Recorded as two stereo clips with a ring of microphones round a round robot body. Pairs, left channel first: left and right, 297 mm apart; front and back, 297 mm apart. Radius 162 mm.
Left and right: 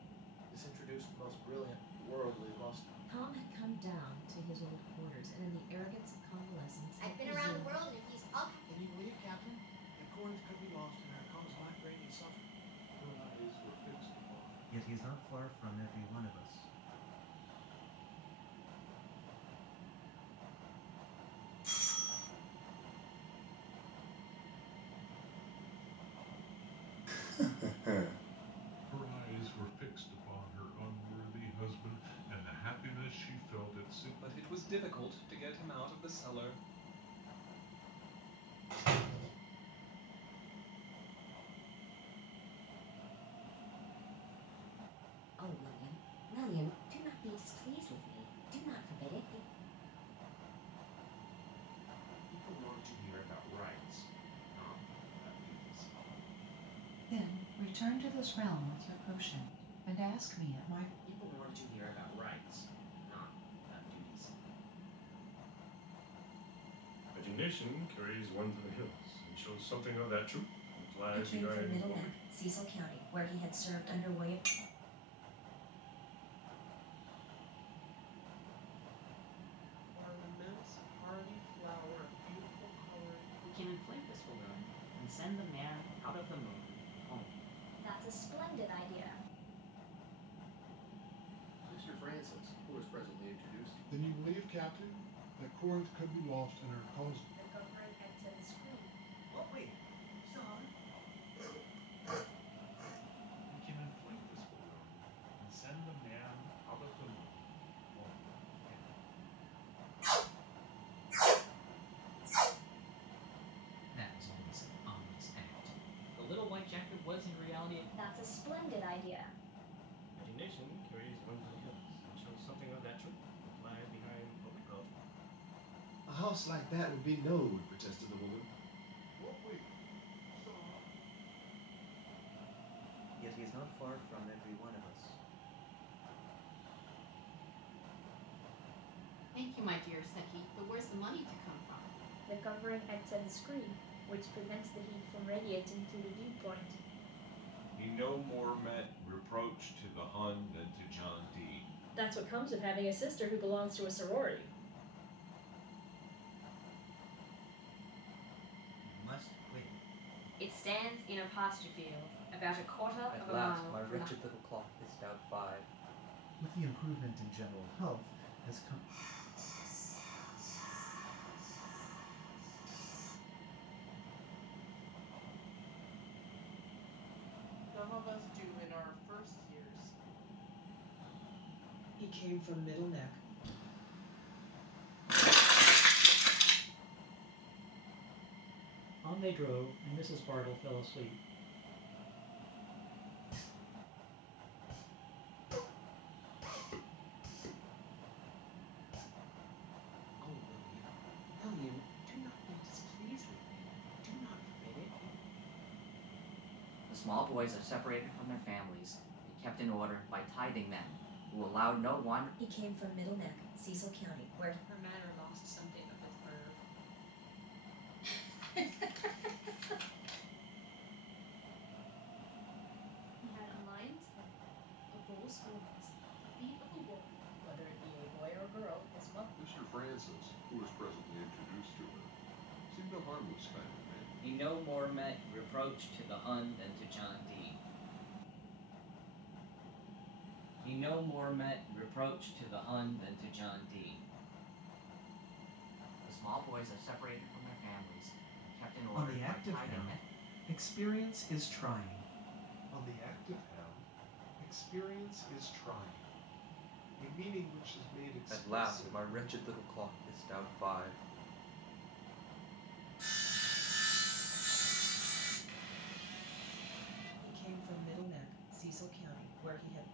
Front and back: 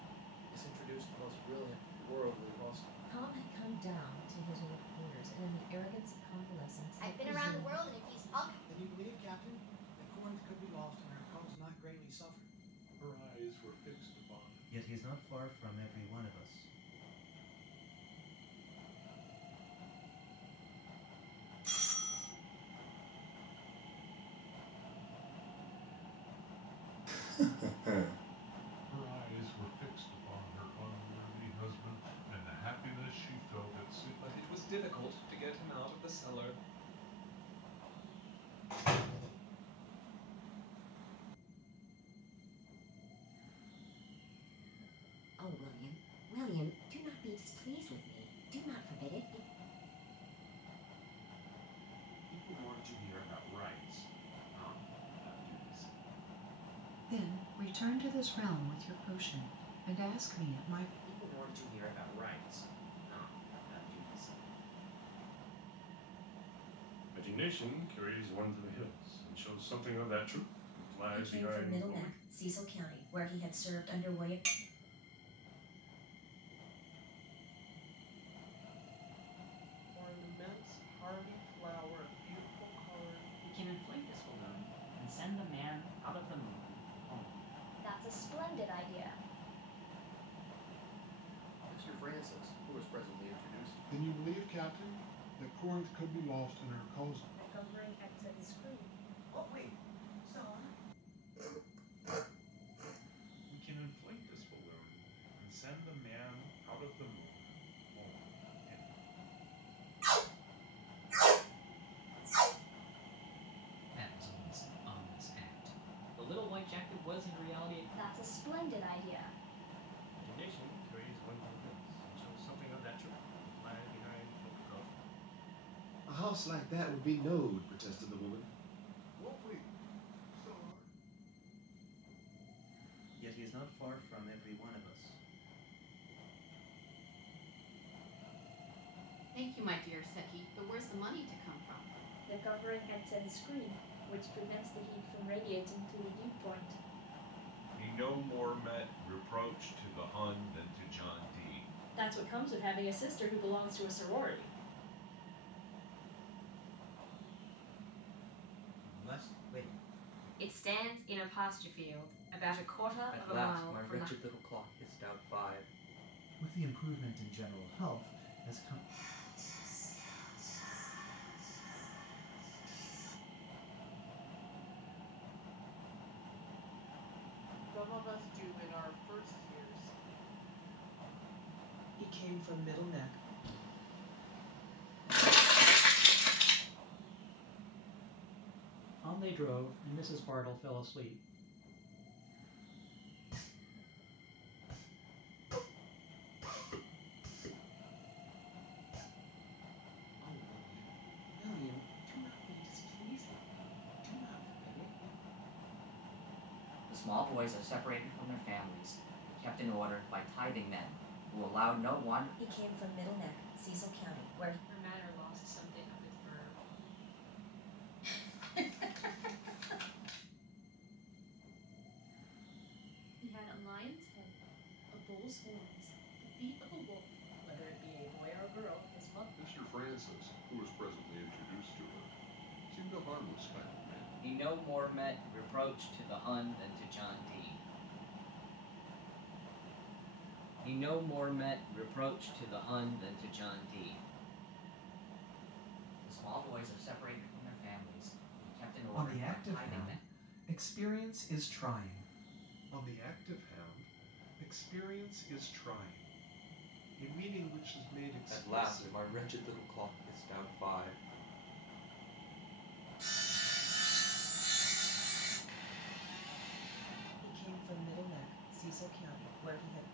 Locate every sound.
0.5 s a man speaking: 175° left, 1.0 m
3.1 s a woman speaking: 45° right, 1.4 m
7.0 s a woman speaking: 100° right, 1.0 m
8.7 s a man speaking: 65° left, 1.2 m
13.0 s a man speaking: 115° left, 0.9 m
14.7 s a man speaking: 115° left, 2 m
21.6 s a doorbell: 80° left, 1.5 m
27.1 s laughter: 165° right, 0.9 m
28.9 s a man speaking: 105° left, 1.9 m
34.2 s a man speaking: 175° left, 1.3 m
38.7 s a door slam: 50° right, 1.0 m
45.4 s a woman speaking: 15° left, 1.6 m
52.3 s a man speaking: 65° left, 1.5 m
57.1 s a woman speaking: 170° left, 1.5 m
61.1 s a man speaking: 140° left, 1.1 m
67.1 s a man speaking: 130° left, 1.1 m
71.1 s a woman speaking: 50° left, 1.7 m
74.5 s a clink: 145° right, 0.6 m
80.0 s a woman speaking: 80° right, 1.0 m
83.4 s a man speaking: 150° right, 1.2 m
87.8 s a woman speaking: 85° right, 1.0 m
91.7 s a man speaking: 165° left, 1.0 m
93.9 s a man speaking: 45° right, 1.4 m
97.3 s a woman speaking: 45° right, 1.3 m
99.3 s a man speaking: 105° left, 1.9 m
101.4 s sawing: 175° left, 0.6 m
103.5 s a man speaking: 150° left, 1.4 m
110.0 s tape being pulled: 165° right, 0.9 m
113.9 s a man speaking: 115° left, 2.0 m
116.2 s a man speaking: 140° left, 0.9 m
117.9 s a woman speaking: 170° left, 1.7 m
120.2 s a man speaking: 75° right, 1.1 m
126.1 s a man speaking: 130° left, 0.9 m
129.2 s a man speaking: 145° left, 1.1 m
133.2 s a man speaking: 15° left, 1.3 m
139.3 s a woman speaking: 140° left, 1.0 m
142.3 s a woman speaking: 25° right, 0.9 m
147.8 s a man speaking: 40° left, 1.9 m
152.0 s a woman speaking: 5° right, 1.2 m
158.8 s a man speaking: 115° left, 2 m
160.4 s a woman speaking: straight behind, 1.4 m
163.1 s a man speaking: 20° right, 1.2 m
166.4 s a man speaking: 55° right, 1.5 m
168.9 s whispering: 5° left, 1.8 m
177.7 s a woman speaking: 60° right, 0.9 m
182.0 s a woman speaking: 155° left, 1.2 m
183.4 s crumpling: 45° left, 0.8 m
189.0 s a man speaking: 65° right, 1.3 m
193.3 s a pop: 40° left, 1.4 m
200.2 s a woman speaking: straight ahead, 0.9 m
206.9 s a man speaking: 170° right, 1.3 m
212.4 s a woman speaking: 80° right, 1.0 m
214.7 s a woman speaking: 105° left, 1.9 m
218.0 s a giggle: 30° left, 1.1 m
223.2 s a woman speaking: 85° left, 1.5 m
227.4 s a man speaking: 20° right, 1.2 m
229.4 s a man speaking: 165° left, 1.1 m
234.2 s a man speaking: 30° left, 1.2 m
240.6 s a man speaking: 170° left, 1.6 m
246.1 s a man speaking: 105° left, 1.6 m
248.9 s a man speaking: 80° left, 1.7 m
252.7 s a man speaking: 175° left, 1.8 m
258.3 s a man speaking: 10° right, 0.9 m
263.0 s sawing: 110° left, 1.9 m
265.5 s a squeak: 45° right, 1.1 m
267.2 s a woman speaking: 50° right, 1.2 m